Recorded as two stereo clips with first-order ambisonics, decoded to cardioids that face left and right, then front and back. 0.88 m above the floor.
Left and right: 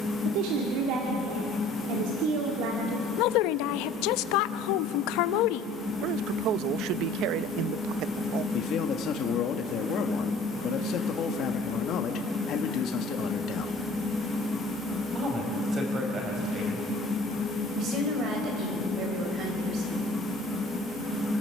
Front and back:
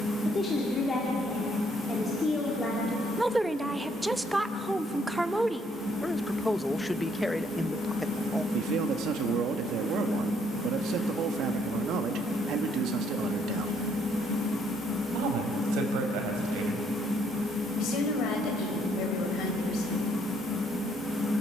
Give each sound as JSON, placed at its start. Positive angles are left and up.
{"t": 0.2, "sound": "a woman speaking", "azimuth_deg": -75, "distance_m": 2.5}
{"t": 3.2, "sound": "a woman speaking", "azimuth_deg": 95, "distance_m": 0.7}
{"t": 6.0, "sound": "a man speaking", "azimuth_deg": -85, "distance_m": 0.6}
{"t": 8.5, "sound": "a man speaking", "azimuth_deg": 140, "distance_m": 1.3}
{"t": 15.1, "sound": "a woman speaking", "azimuth_deg": -155, "distance_m": 4.5}
{"t": 17.8, "sound": "a woman speaking", "azimuth_deg": -40, "distance_m": 4.5}